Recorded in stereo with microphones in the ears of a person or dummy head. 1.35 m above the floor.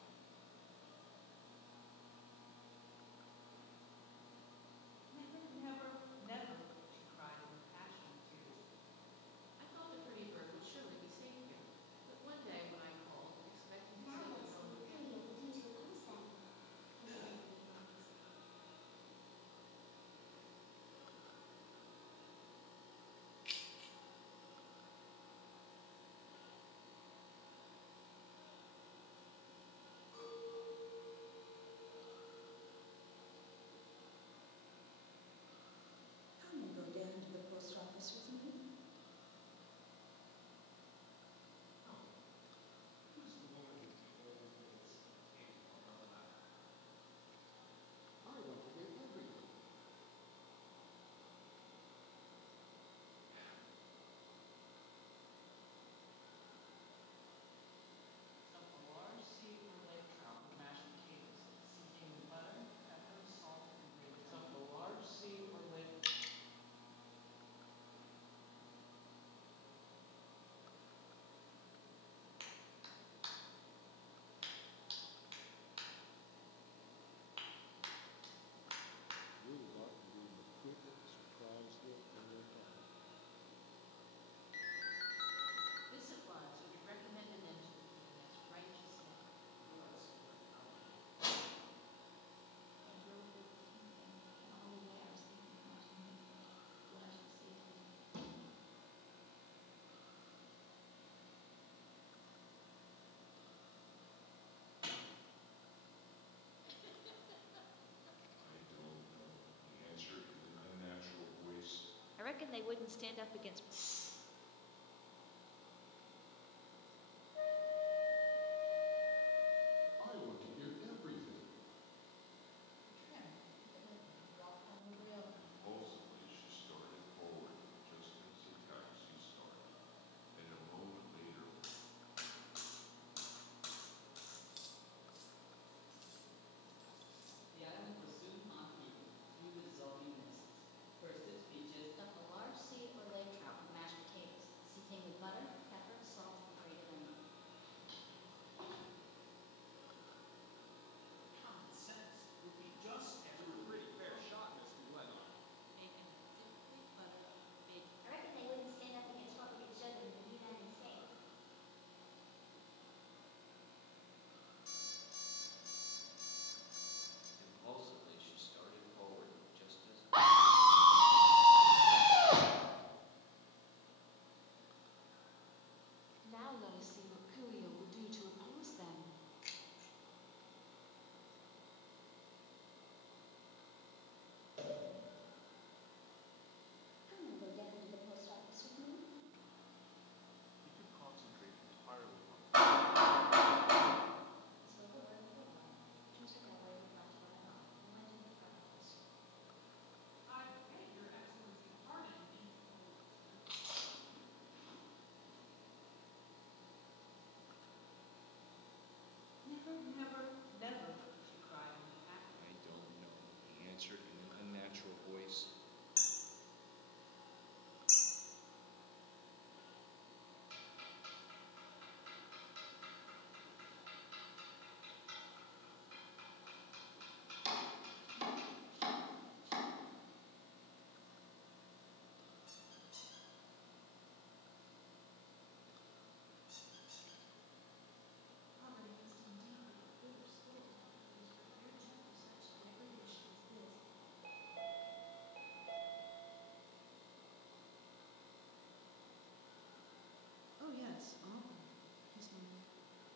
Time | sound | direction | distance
5.1 | a woman speaking | 20° left (ahead or behind) | 2.0 m
9.6 | a woman speaking | 60° right (ahead or behind) | 1.6 m
14.0 | a woman speaking | 50° left (ahead or behind) | 3 m
17.1 | a gasp | 85° left | 4 m
23.4 | keys jangling | 10° left (ahead or behind) | 0.6 m
30.1 | a clink | 10° left (ahead or behind) | 2.5 m
36.4 | a woman speaking | 80° right | 1.3 m
41.8 | a man speaking | 40° left (ahead or behind) | 3.5 m
48.2 | a man speaking | 5° right (ahead or behind) | 0.9 m
53.3 | whispering | 30° right (ahead or behind) | 1.2 m
58.5 | a woman speaking | 10° right (ahead or behind) | 2.5 m
64.2 | a woman speaking | 5° left (ahead or behind) | 1.6 m
66.0 | dripping | 50° left (ahead or behind) | 0.5 m
72.4 | a clap | 30° right (ahead or behind) | 1.0 m
79.4 | a man speaking | 80° left | 0.6 m
84.5 | a ringtone | 45° left (ahead or behind) | 0.6 m
85.9 | a woman speaking | 10° right (ahead or behind) | 1.6 m
89.5 | a man speaking | 55° left (ahead or behind) | 3 m
91.2 | a whoosh | 25° left (ahead or behind) | 1.6 m
92.8 | a woman speaking | 25° right (ahead or behind) | 1.9 m
98.1 | a thud | 60° right (ahead or behind) | 2.5 m
104.8 | a clap | 25° right (ahead or behind) | 1.9 m
106.6 | a giggle | 25° left (ahead or behind) | 1.1 m
108.3 | a man speaking | 75° left (ahead or behind) | 2.5 m
112.2 | a woman speaking | 5° left (ahead or behind) | 0.5 m
113.7 | breathing | 45° left (ahead or behind) | 2.0 m
117.3 | a flute | 40° left (ahead or behind) | 0.7 m
120.0 | a man speaking | 5° right (ahead or behind) | 2.5 m
122.9 | a woman speaking | 25° left (ahead or behind) | 1.9 m
125.3 | a man speaking | 50° left (ahead or behind) | 1.5 m
131.6 | a dropped coin | 80° left | 4 m
134.5 | keys jangling | centre (ahead or behind) | 1.1 m
137.5 | a man speaking | 35° left (ahead or behind) | 3 m
142.0 | a woman speaking | 20° left (ahead or behind) | 1.0 m
147.5 | a drawer | 15° right (ahead or behind) | 1.3 m
151.1 | a man speaking | 40° right (ahead or behind) | 1.7 m
153.4 | a man speaking | 60° right (ahead or behind) | 0.6 m
155.8 | a woman speaking | 85° right | 0.8 m
158.0 | a woman speaking | 65° left (ahead or behind) | 3 m
164.7 | an alarm clock | 80° left | 3.5 m
167.4 | a man speaking | 65° left (ahead or behind) | 1.5 m
170.1 | a scream | 25° right (ahead or behind) | 0.6 m
176.2 | a woman speaking | centre (ahead or behind) | 1.1 m
179.4 | keys jangling | 50° left (ahead or behind) | 0.6 m
184.6 | a pop | 40° right (ahead or behind) | 1.4 m
187.1 | a woman speaking | 20° left (ahead or behind) | 1.8 m
190.7 | a man speaking | 10° right (ahead or behind) | 0.9 m
192.5 | hammering | 65° right (ahead or behind) | 3 m
194.6 | a woman speaking | 55° right (ahead or behind) | 1.4 m
200.3 | a woman speaking | 45° left (ahead or behind) | 3.5 m
203.5 | chewing | 5° right (ahead or behind) | 1.7 m
209.4 | a woman speaking | 25° left (ahead or behind) | 1.7 m
212.3 | a man speaking | 45° right (ahead or behind) | 0.6 m
216.0 | hammering | 15° left (ahead or behind) | 1.2 m
220.5 | ticking | 70° right (ahead or behind) | 3 m
227.4 | chopping | 35° right (ahead or behind) | 2 m
232.5 | a squeak | 30° left (ahead or behind) | 3 m
238.5 | a woman speaking | 60° right (ahead or behind) | 1.4 m
244.2 | a chime | 40° right (ahead or behind) | 0.7 m
250.6 | a woman speaking | 65° right (ahead or behind) | 0.6 m